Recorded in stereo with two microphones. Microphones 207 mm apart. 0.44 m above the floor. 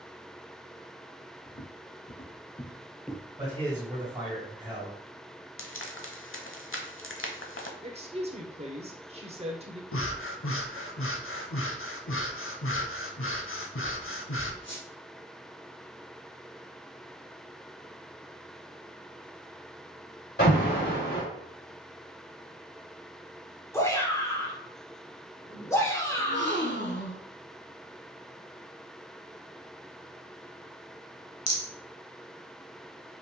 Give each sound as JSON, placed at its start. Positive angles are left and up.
{"t": 1.5, "sound": "footsteps", "side_deg": 50, "distance_m": 1.2}
{"t": 3.4, "sound": "a man speaking", "side_deg": -20, "distance_m": 2.0}
{"t": 5.6, "sound": "frying", "side_deg": 80, "distance_m": 0.7}
{"t": 7.8, "sound": "a woman speaking", "side_deg": -30, "distance_m": 0.8}
{"t": 9.9, "sound": "breathing", "side_deg": 90, "distance_m": 0.5}
{"t": 14.6, "sound": "a squeak", "side_deg": 70, "distance_m": 1.8}
{"t": 20.4, "sound": "an alarm", "side_deg": 55, "distance_m": 2.5}
{"t": 23.7, "sound": "a shout", "side_deg": 15, "distance_m": 1.1}
{"t": 26.2, "sound": "a gasp", "side_deg": 55, "distance_m": 0.8}
{"t": 31.5, "sound": "a rattle", "side_deg": 60, "distance_m": 1.2}